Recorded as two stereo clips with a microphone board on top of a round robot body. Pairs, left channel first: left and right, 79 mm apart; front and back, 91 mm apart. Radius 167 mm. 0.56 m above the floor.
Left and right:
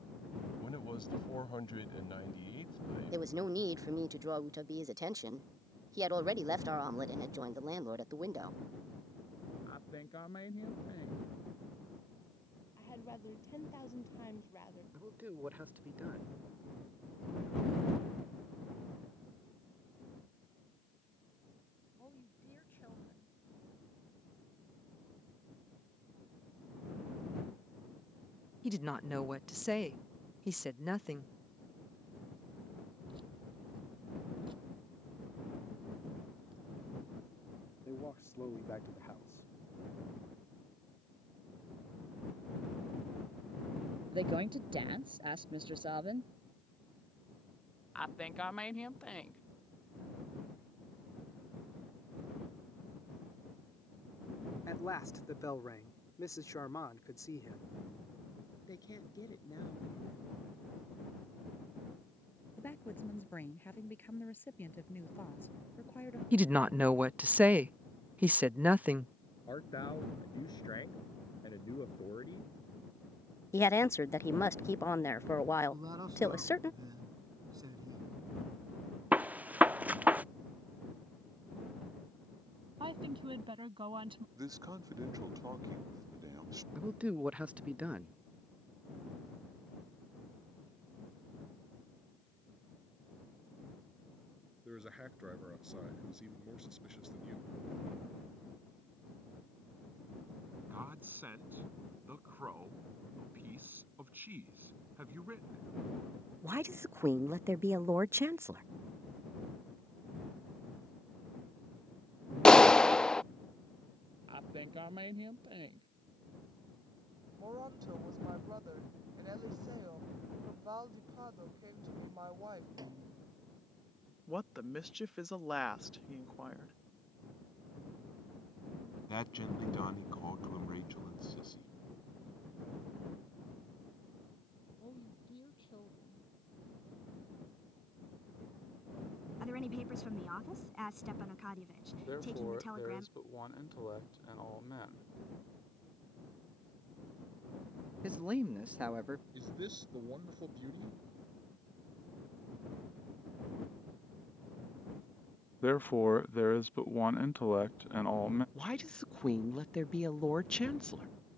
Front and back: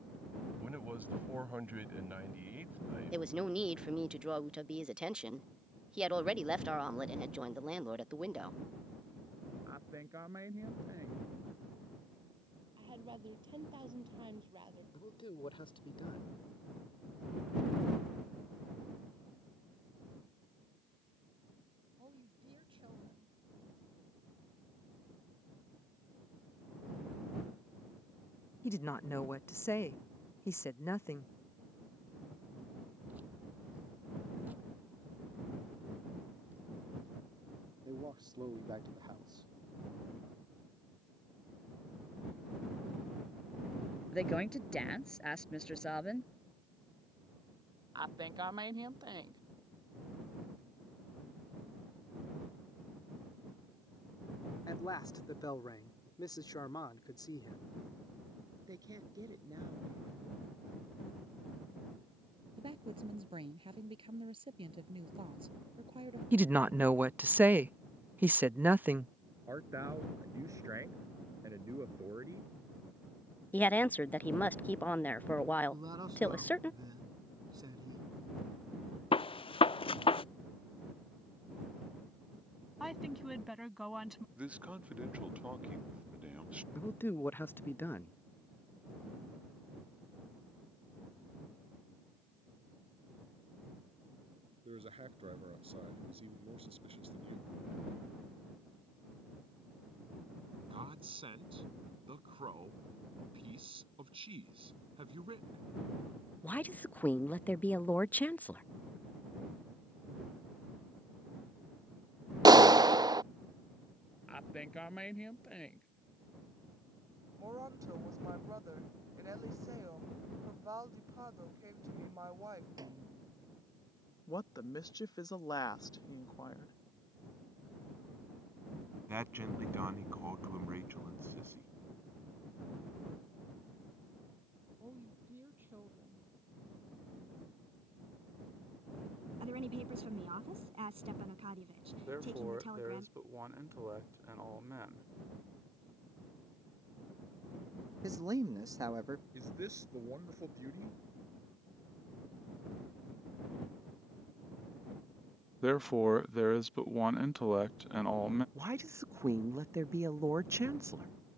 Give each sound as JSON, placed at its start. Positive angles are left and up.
{"t": 0.6, "sound": "a man speaking", "azimuth_deg": 110}
{"t": 3.1, "sound": "a woman speaking", "azimuth_deg": -105}
{"t": 9.7, "sound": "a woman speaking", "azimuth_deg": 125}
{"t": 12.8, "sound": "a woman speaking", "azimuth_deg": 145}
{"t": 14.9, "sound": "a man speaking", "azimuth_deg": -20}
{"t": 22.0, "sound": "a woman speaking", "azimuth_deg": 155}
{"t": 28.6, "sound": "a woman speaking", "azimuth_deg": -5}
{"t": 33.0, "sound": "keys jangling", "azimuth_deg": -105}
{"t": 37.9, "sound": "a man speaking", "azimuth_deg": 145}
{"t": 44.1, "sound": "a woman speaking", "azimuth_deg": -85}
{"t": 48.0, "sound": "a woman speaking", "azimuth_deg": 165}
{"t": 54.7, "sound": "a man speaking", "azimuth_deg": 45}
{"t": 58.7, "sound": "a woman speaking", "azimuth_deg": 130}
{"t": 62.6, "sound": "a woman speaking", "azimuth_deg": 155}
{"t": 66.3, "sound": "a woman speaking", "azimuth_deg": -135}
{"t": 69.5, "sound": "a man speaking", "azimuth_deg": 125}
{"t": 73.5, "sound": "a woman speaking", "azimuth_deg": 60}
{"t": 75.7, "sound": "a man speaking", "azimuth_deg": -135}
{"t": 79.1, "sound": "a gunshot", "azimuth_deg": -20}
{"t": 82.8, "sound": "a woman speaking", "azimuth_deg": -90}
{"t": 84.3, "sound": "a man speaking", "azimuth_deg": -105}
{"t": 86.8, "sound": "a man speaking", "azimuth_deg": -35}
{"t": 94.7, "sound": "a man speaking", "azimuth_deg": -175}
{"t": 100.7, "sound": "a man speaking", "azimuth_deg": -160}
{"t": 106.4, "sound": "a woman speaking", "azimuth_deg": -60}
{"t": 112.5, "sound": "a clap", "azimuth_deg": 165}
{"t": 114.3, "sound": "a woman speaking", "azimuth_deg": -80}
{"t": 117.4, "sound": "a woman speaking", "azimuth_deg": -125}
{"t": 122.8, "sound": "a snare drum", "azimuth_deg": -130}
{"t": 124.3, "sound": "a woman speaking", "azimuth_deg": -5}
{"t": 129.1, "sound": "a man speaking", "azimuth_deg": 115}
{"t": 134.8, "sound": "a woman speaking", "azimuth_deg": 110}
{"t": 139.4, "sound": "a woman speaking", "azimuth_deg": 180}
{"t": 142.1, "sound": "a man speaking", "azimuth_deg": 120}
{"t": 148.0, "sound": "a man speaking", "azimuth_deg": -155}
{"t": 149.3, "sound": "a man speaking", "azimuth_deg": -120}
{"t": 155.6, "sound": "a man speaking", "azimuth_deg": 100}
{"t": 158.6, "sound": "a woman speaking", "azimuth_deg": 160}